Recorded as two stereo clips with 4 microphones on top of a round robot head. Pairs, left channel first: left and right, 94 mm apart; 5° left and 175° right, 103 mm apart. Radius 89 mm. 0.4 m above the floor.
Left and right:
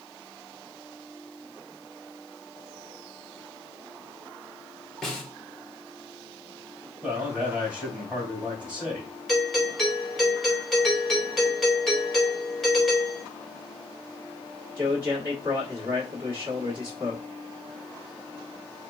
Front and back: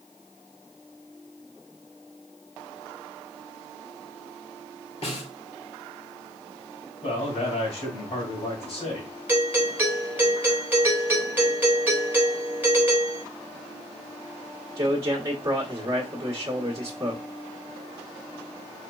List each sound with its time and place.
5.0 s a snare drum: straight ahead, 3 m
7.0 s a man speaking: 15° right, 2.5 m
9.3 s a doorbell: 170° left, 1.9 m
14.8 s a man speaking: 145° right, 1.4 m